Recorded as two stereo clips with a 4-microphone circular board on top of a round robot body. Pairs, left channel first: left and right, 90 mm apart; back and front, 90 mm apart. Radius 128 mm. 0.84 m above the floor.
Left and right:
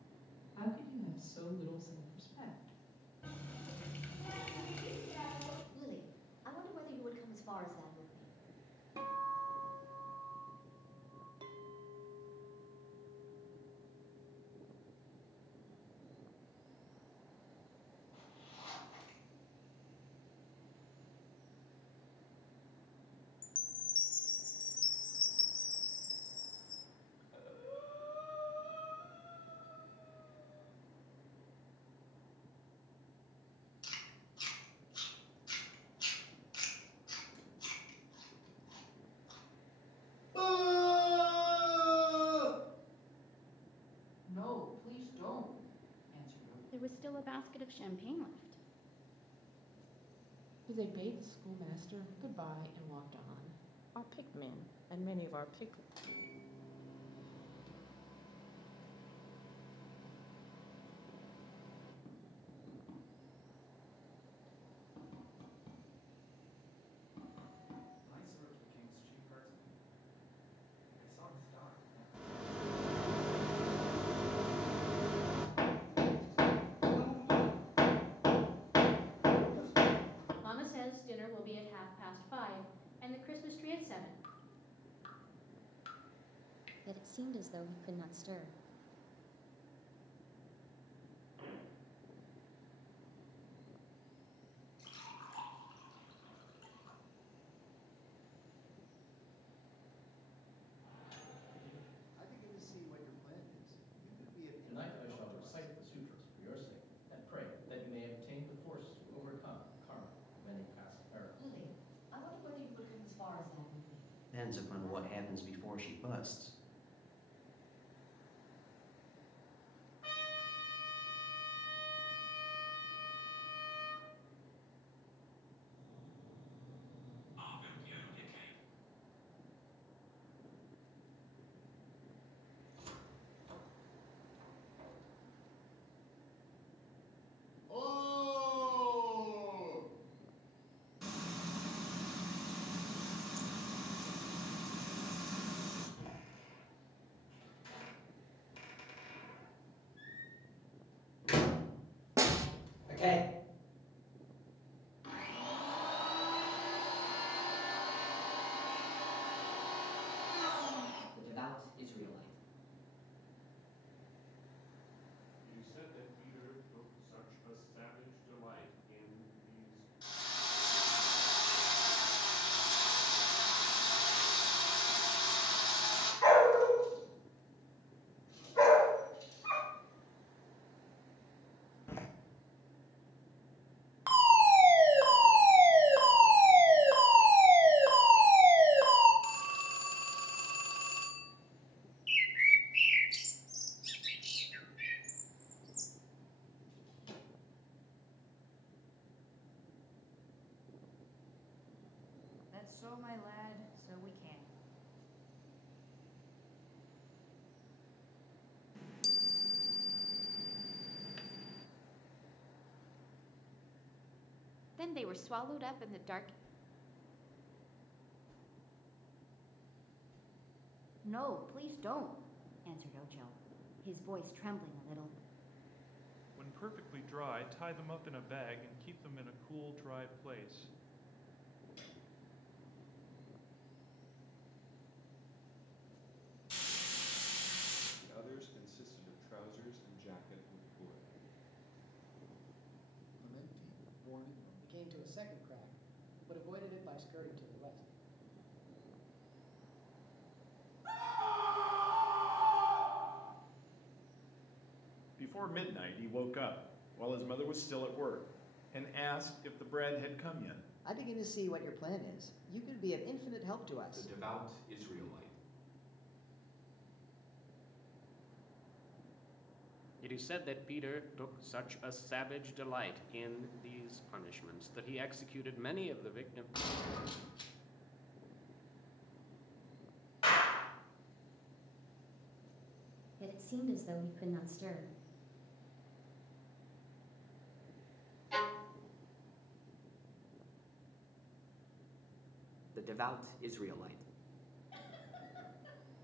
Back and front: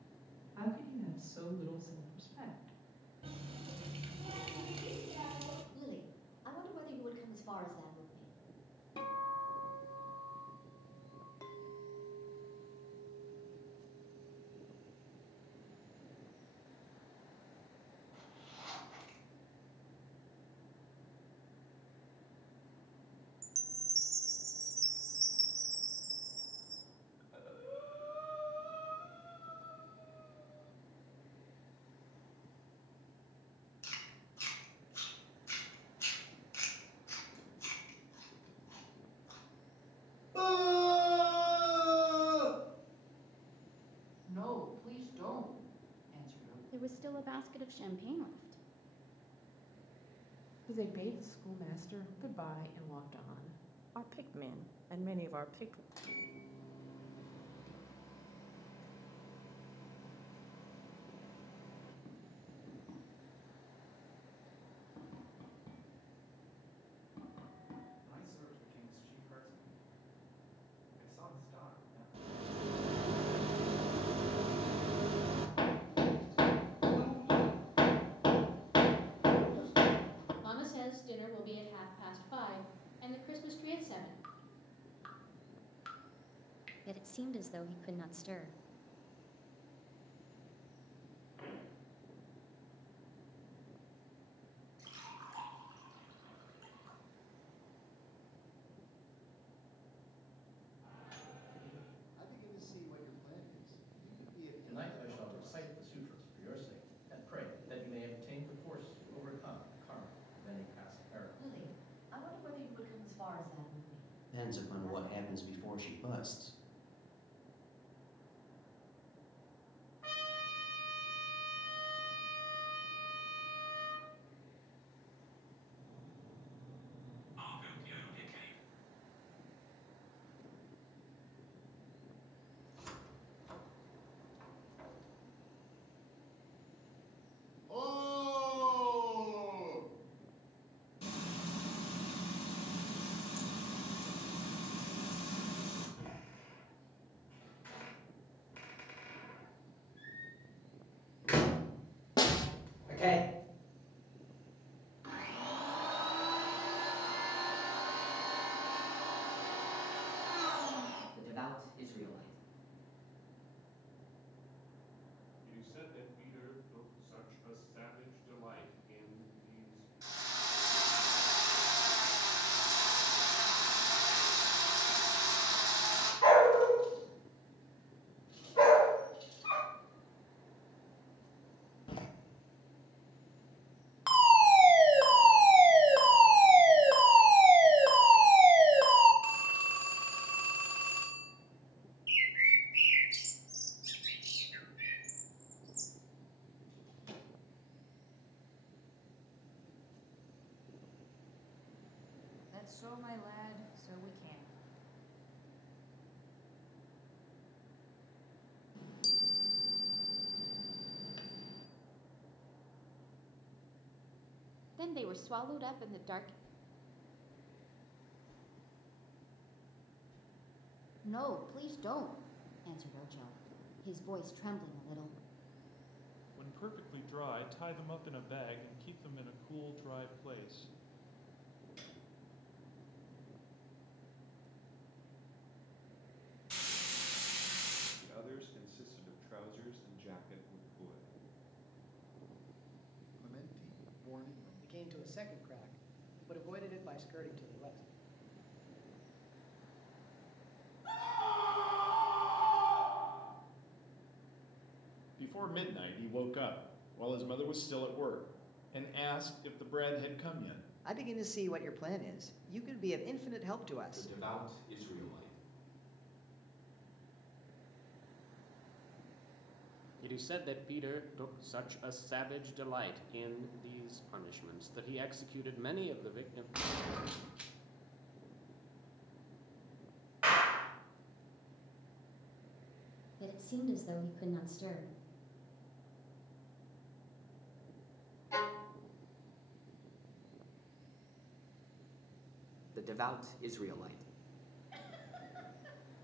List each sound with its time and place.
0.6 s a woman speaking: 60° left, 4 m; by 2.8 s 80° left, 3 m
3.2 s a running tap: 20° left, 1.1 m
5.7 s a woman speaking: 145° left, 2 m
9.0 s a guitar: 140° right, 0.6 m
11.4 s a clink: 120° right, 0.8 m
18.1 s a zipper: 90° left, 2.5 m
23.4 s a chime: 60° left, 0.5 m
27.2 s breathing: 100° left, 0.9 m
33.8 s chewing: 120° left, 2 m
40.3 s a scream: 60° left, 5 m
44.2 s a woman speaking: 85° left, 4 m
46.7 s a woman speaking: 30° left, 0.8 m
50.7 s a woman speaking: 120° right, 1.1 m
54.0 s a woman speaking: 55° left, 0.6 m
55.9 s a microwave: 125° left, 1.2 m
62.0 s tapping: 125° left, 1.2 m
68.0 s a man speaking: 80° left, 5 m
72.1 s a rattle: 5° right, 0.6 m
75.6 s hammering: 145° left, 0.8 m
80.4 s a woman speaking: 160° left, 2.0 m
84.2 s dripping: 95° left, 1.0 m
86.9 s a woman speaking: 100° right, 0.7 m
91.4 s a pop: 105° right, 1.7 m
94.8 s a splash: 55° left, 3 m
100.8 s a microwave: 75° left, 5.5 m
102.2 s a man speaking: 140° left, 2 m
104.7 s a man speaking: 95° left, 4 m
111.4 s a woman speaking: 75° left, 5.5 m
114.3 s a man speaking: 165° left, 1.7 m
120.0 s a trumpet: 115° left, 2.5 m
125.7 s breathing: 55° left, 3.5 m
127.4 s whispering: 95° left, 4.5 m
132.6 s a cupboard door: 90° right, 0.9 m
137.7 s a shout: 95° left, 2.5 m
141.0 s frying: straight behind, 2.5 m
146.0 s a door slam: 110° left, 2.0 m
152.2 s a snare drum: 145° right, 1.0 m
155.0 s a blender: 65° left, 1.8 m
161.1 s a man speaking: 70° left, 5 m
165.4 s a man speaking: 90° left, 4.5 m
170.0 s a drill: 60° left, 4 m
176.2 s a dog barking: 140° left, 2.5 m
181.9 s a door slam: 155° left, 0.9 m
184.1 s a fire alarm: 60° right, 1.9 m
189.2 s a phone ringing: 70° left, 1.3 m
192.1 s a bird: 5° left, 1.1 m
196.7 s a drawer: 65° left, 4.5 m
202.5 s a woman speaking: 40° right, 1.3 m
208.8 s a chime: 175° left, 0.8 m
214.8 s a woman speaking: 10° right, 0.8 m
216.4 s a whoosh: 165° right, 3 m
221.0 s a woman speaking: 155° right, 0.8 m
226.4 s a man speaking: 165° right, 0.8 m
231.8 s a piano: 90° left, 3.5 m
236.5 s frying: 100° left, 4 m
238.0 s a man speaking: 65° left, 1.1 m
243.2 s a man speaking: 105° left, 1.3 m
244.6 s a man speaking: 100° right, 1.4 m
250.8 s a scream: 150° right, 2.5 m
255.2 s a man speaking: 155° left, 1.0 m
260.9 s a man speaking: 85° left, 0.9 m
264.0 s a man speaking: 165° right, 3 m
270.0 s a man speaking: 15° left, 0.8 m
276.5 s a gunshot: 75° left, 1.3 m
280.2 s a clap: 75° left, 4 m
283.2 s a woman speaking: 155° right, 1.3 m
288.3 s a violin: 175° left, 0.9 m
292.8 s a man speaking: 40° right, 0.9 m
294.7 s a giggle: 80° left, 1.6 m